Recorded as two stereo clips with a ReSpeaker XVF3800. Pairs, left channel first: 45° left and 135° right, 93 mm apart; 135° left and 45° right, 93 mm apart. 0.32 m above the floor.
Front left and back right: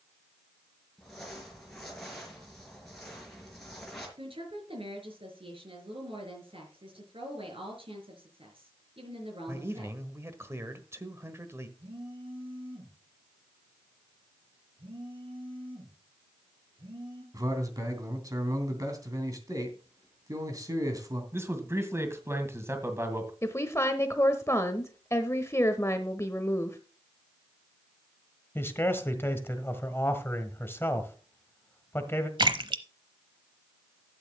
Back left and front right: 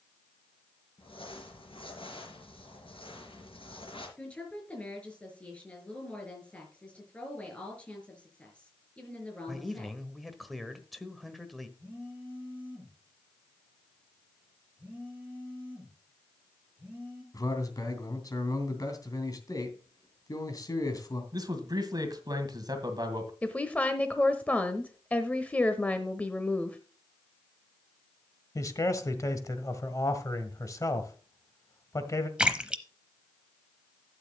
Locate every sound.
1.0 s crumpling: 135° left, 4.5 m
4.2 s a woman speaking: 150° right, 5 m
9.5 s a man speaking: 135° right, 1.2 m
11.8 s a phone buzzing: 120° right, 7.5 m
17.3 s a man speaking: straight behind, 3 m
21.3 s a man speaking: 80° right, 1.9 m
23.4 s a woman speaking: 75° left, 1.0 m
28.6 s a man speaking: 100° left, 1.5 m
32.4 s a splash: 120° right, 0.8 m